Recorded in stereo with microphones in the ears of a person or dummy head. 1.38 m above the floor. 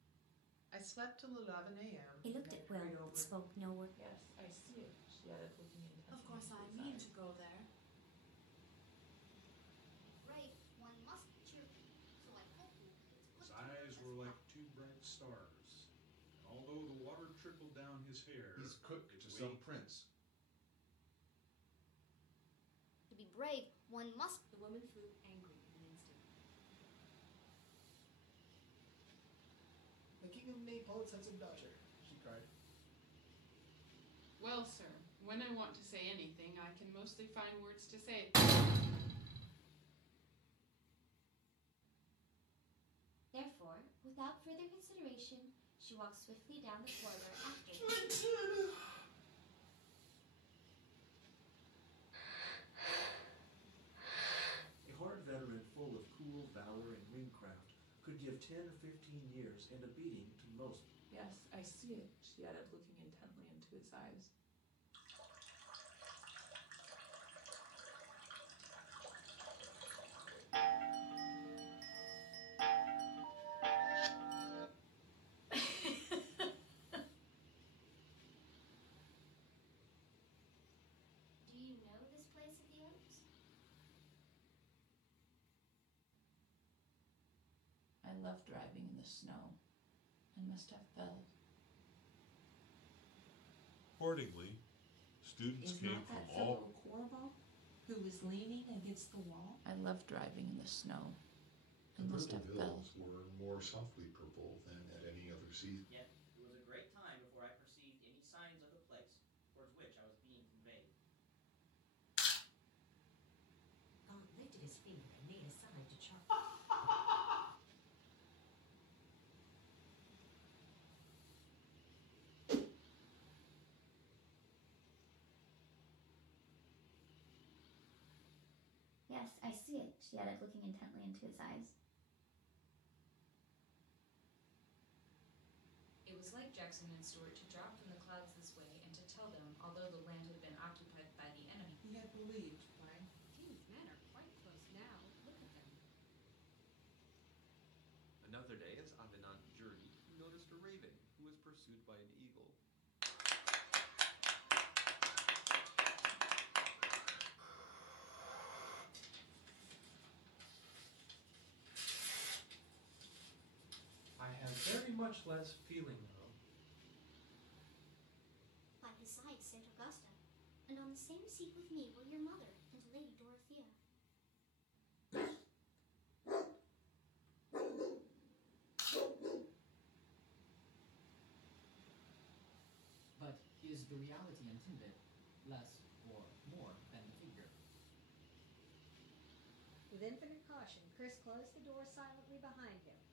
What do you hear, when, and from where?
0.7 s a woman speaking: 45° right (ahead or behind), 0.8 m; by 3.2 s 80° right, 2 m
2.2 s a woman speaking: 80° right, 0.9 m
4.0 s a woman speaking: 25° right (ahead or behind), 0.9 m
6.1 s a woman speaking: 75° right (ahead or behind), 2 m
10.0 s a woman speaking: 70° right (ahead or behind), 1.8 m
13.4 s a man speaking: 70° right (ahead or behind), 2.5 m
18.6 s a man speaking: 80° right, 0.9 m
23.1 s a woman speaking: 30° left (ahead or behind), 0.5 m
24.5 s a woman speaking: 55° right (ahead or behind), 1.7 m
30.2 s a man speaking: 60° right (ahead or behind), 2 m
34.4 s a woman speaking: 55° right (ahead or behind), 1.4 m
38.3 s a door slam: 20° right (ahead or behind), 0.6 m
43.3 s a woman speaking: 80° right, 1.9 m
46.9 s a sneeze: 80° right, 1.4 m
52.1 s breathing: 60° right (ahead or behind), 1.9 m
54.9 s a man speaking: 70° right (ahead or behind), 1.4 m
61.1 s a woman speaking: 85° right, 1.8 m
64.9 s a running tap: 50° right (ahead or behind), 0.8 m
70.5 s a chime: 65° right (ahead or behind), 0.6 m
75.5 s a giggle: 5° left (ahead or behind), 0.8 m
81.4 s a woman speaking: 80° right, 3 m
88.0 s a woman speaking: 55° right (ahead or behind), 1.9 m
94.0 s a man speaking: 80° left, 0.5 m
95.6 s a woman speaking: 75° right (ahead or behind), 2.5 m
99.7 s a woman speaking: 75° right (ahead or behind), 0.5 m
102.0 s a man speaking: 75° right (ahead or behind), 2 m
105.9 s a man speaking: 70° right (ahead or behind), 1.7 m
112.2 s chewing: 50° left (ahead or behind), 0.6 m
114.1 s a woman speaking: 80° right, 2.5 m
116.3 s laughter: 80° left, 0.5 m
122.5 s a whoosh: 60° right (ahead or behind), 0.6 m
129.1 s a woman speaking: 65° right (ahead or behind), 0.8 m
136.1 s a woman speaking: 75° right (ahead or behind), 2.5 m
141.8 s a woman speaking: 50° right (ahead or behind), 1.0 m
143.2 s a woman speaking: 70° right (ahead or behind), 0.9 m
148.2 s a man speaking: 65° right (ahead or behind), 0.9 m
153.0 s a clap: 75° right (ahead or behind), 0.7 m
157.4 s breathing: 70° right (ahead or behind), 3 m
158.9 s tearing paper: 65° right (ahead or behind), 2 m
164.2 s a man speaking: 50° right (ahead or behind), 1.5 m
168.8 s a woman speaking: 85° right, 2.5 m
175.1 s a dog barking: 20° left (ahead or behind), 0.7 m
178.8 s chewing: 15° left (ahead or behind), 0.7 m
183.2 s a man speaking: 70° right (ahead or behind), 2.5 m
189.9 s a woman speaking: 50° right (ahead or behind), 0.6 m